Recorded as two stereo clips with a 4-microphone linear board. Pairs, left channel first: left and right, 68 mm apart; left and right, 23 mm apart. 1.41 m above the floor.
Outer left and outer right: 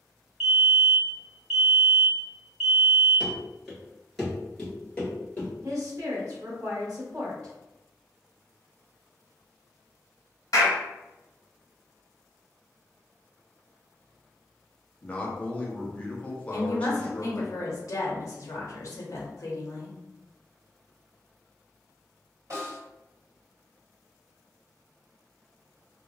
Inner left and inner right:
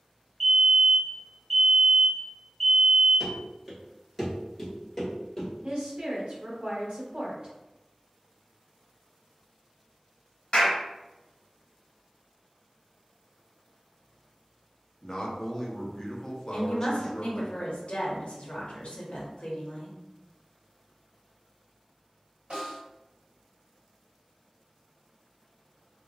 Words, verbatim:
His spirits required support. Not only were beautiful flowers... And you mustn't think of her as dead, Missus Rogers, said Beth pleadingly.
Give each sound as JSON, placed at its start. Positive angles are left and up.
{"t": 0.4, "sound": "a fire alarm", "side_deg": -15, "distance_m": 1.3}
{"t": 3.2, "sound": "running footsteps", "side_deg": -10, "distance_m": 1.5}
{"t": 5.6, "sound": "a woman speaking", "side_deg": -75, "distance_m": 1.3}
{"t": 10.5, "sound": "a clap", "side_deg": 60, "distance_m": 1.1}
{"t": 15.0, "sound": "a man speaking", "side_deg": 20, "distance_m": 0.7}
{"t": 16.5, "sound": "a woman speaking", "side_deg": 55, "distance_m": 0.9}
{"t": 22.5, "sound": "a snare drum", "side_deg": -55, "distance_m": 1.7}